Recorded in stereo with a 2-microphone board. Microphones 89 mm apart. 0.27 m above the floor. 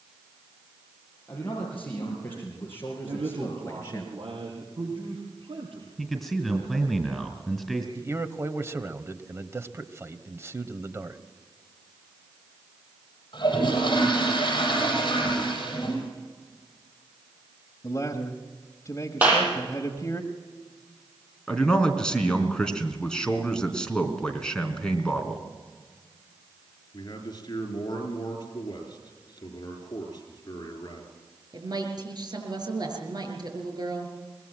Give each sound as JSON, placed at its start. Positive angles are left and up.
{"t": 1.3, "sound": "a man speaking", "side_deg": 20, "distance_m": 7.5}
{"t": 3.0, "sound": "a man speaking", "side_deg": -80, "distance_m": 6.5}
{"t": 6.0, "sound": "a man speaking", "side_deg": 0, "distance_m": 2.0}
{"t": 8.0, "sound": "a man speaking", "side_deg": -30, "distance_m": 1.2}
{"t": 13.3, "sound": "a toilet flushing", "side_deg": 55, "distance_m": 7.5}
{"t": 17.8, "sound": "a man speaking", "side_deg": 35, "distance_m": 1.5}
{"t": 19.2, "sound": "a clap", "side_deg": -15, "distance_m": 8.0}
{"t": 21.5, "sound": "a man speaking", "side_deg": 10, "distance_m": 3.0}
{"t": 26.9, "sound": "a man speaking", "side_deg": 45, "distance_m": 5.0}
{"t": 31.5, "sound": "a woman speaking", "side_deg": -50, "distance_m": 6.0}